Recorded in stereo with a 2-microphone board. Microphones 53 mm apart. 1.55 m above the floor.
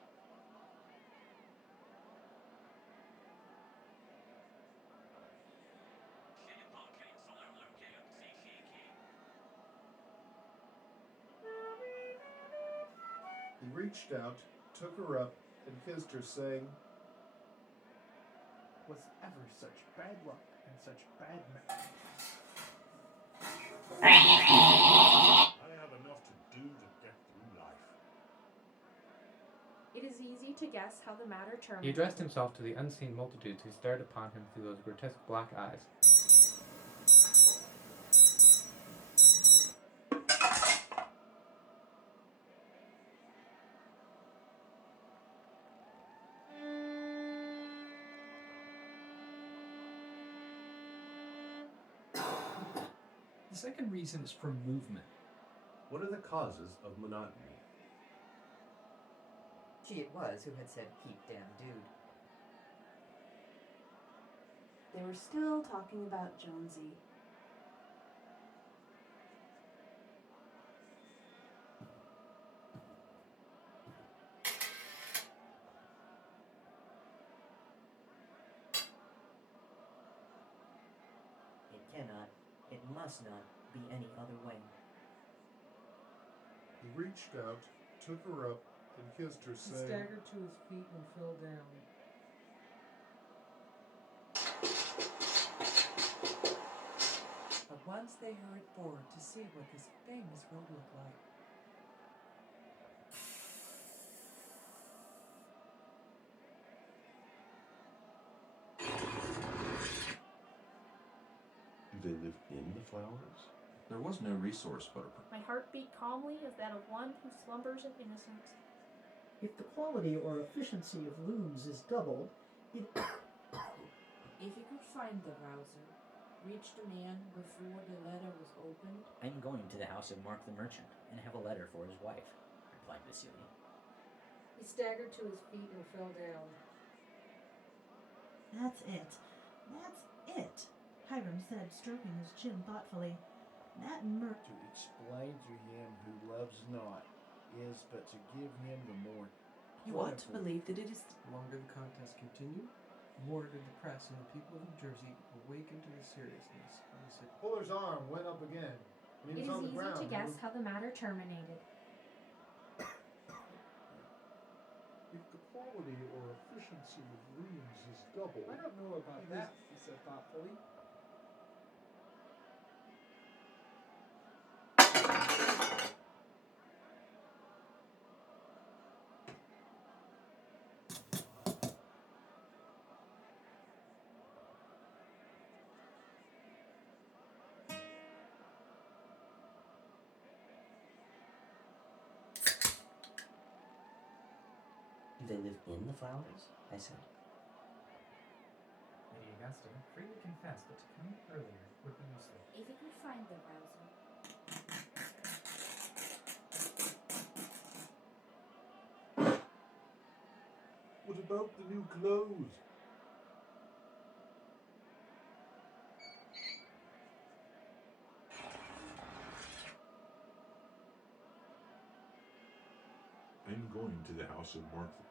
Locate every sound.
6.4 s whispering: centre (ahead or behind), 0.8 m
11.4 s a flute: 50° left (ahead or behind), 0.8 m
13.6 s a man speaking: 60° right (ahead or behind), 0.9 m
18.9 s a man speaking: 65° left (ahead or behind), 0.5 m
21.7 s dishes clattering: 55° right (ahead or behind), 1.0 m
24.0 s a scream: 45° right (ahead or behind), 0.8 m
25.6 s a man speaking: 65° left (ahead or behind), 0.8 m
29.9 s a woman speaking: 50° left (ahead or behind), 0.5 m
31.8 s a man speaking: 25° left (ahead or behind), 0.7 m
36.0 s an alarm: 75° left (ahead or behind), 1.1 m
40.1 s crumpling: 50° right (ahead or behind), 0.6 m
46.5 s a violin: 25° right (ahead or behind), 1.2 m
52.1 s a cough: 70° left (ahead or behind), 1.0 m
53.5 s a man speaking: 5° left (ahead or behind), 1.1 m
55.9 s a man speaking: 60° right (ahead or behind), 0.9 m
59.8 s a woman speaking: 55° left (ahead or behind), 0.8 m
64.9 s a woman speaking: 85° left, 1.0 m
71.8 s footsteps: 20° right (ahead or behind), 1.9 m; by 74.1 s 35° left (ahead or behind), 1.8 m
74.4 s a camera shutter: 35° right (ahead or behind), 1.5 m
78.7 s hammering: 45° left (ahead or behind), 1.6 m
81.7 s a man speaking: 45° right (ahead or behind), 1.1 m
86.8 s a man speaking: 65° right (ahead or behind), 0.8 m
89.7 s a woman speaking: 55° right (ahead or behind), 1.0 m
94.3 s writing: 35° right (ahead or behind), 1.1 m
97.7 s a woman speaking: 65° right (ahead or behind), 0.9 m
103.1 s a hiss: 40° left (ahead or behind), 1.9 m
108.8 s a whoosh: 35° left (ahead or behind), 1.6 m
111.9 s a man speaking: 25° left (ahead or behind), 0.6 m
113.9 s a man speaking: 10° left (ahead or behind), 1.1 m
115.3 s a woman speaking: 45° right (ahead or behind), 0.6 m
119.4 s a man speaking: 60° left (ahead or behind), 1.2 m
123.0 s a cough: 30° right (ahead or behind), 0.9 m
124.4 s a woman speaking: 35° left (ahead or behind), 0.9 m
129.2 s a man speaking: 35° left (ahead or behind), 0.6 m
134.6 s a woman speaking: 45° left (ahead or behind), 1.1 m
138.5 s a woman speaking: 30° right (ahead or behind), 1.4 m
144.4 s a man speaking: 30° left (ahead or behind), 0.5 m
149.8 s a woman speaking: 20° left (ahead or behind), 0.7 m
151.2 s a man speaking: 45° left (ahead or behind), 0.8 m
157.4 s a man speaking: 65° left (ahead or behind), 1.0 m
159.3 s a woman speaking: 65° left (ahead or behind), 1.3 m
162.8 s a cough: 60° left (ahead or behind), 1.2 m
165.1 s a man speaking: 75° left (ahead or behind), 1.1 m
168.5 s a woman speaking: 40° left (ahead or behind), 0.8 m
174.8 s breaking glass: 35° left (ahead or behind), 1.0 m
179.3 s a drawer: 45° left (ahead or behind), 0.9 m
180.9 s writing: centre (ahead or behind), 0.6 m
187.7 s a guitar: 65° left (ahead or behind), 1.2 m
192.3 s a crack: 45° left (ahead or behind), 0.6 m
195.2 s a man speaking: 15° right (ahead or behind), 1.1 m
199.1 s a man speaking: 55° left (ahead or behind), 1.5 m
202.5 s a woman speaking: 35° left (ahead or behind), 0.8 m
204.2 s tearing paper: 50° right (ahead or behind), 0.6 m
209.2 s a thud: 10° left (ahead or behind), 0.9 m
211.1 s a man speaking: 70° right (ahead or behind), 0.7 m
216.0 s a squeak: 10° right (ahead or behind), 0.8 m
218.3 s a whoosh: 35° right (ahead or behind), 1.0 m
223.4 s a man speaking: 45° left (ahead or behind), 1.4 m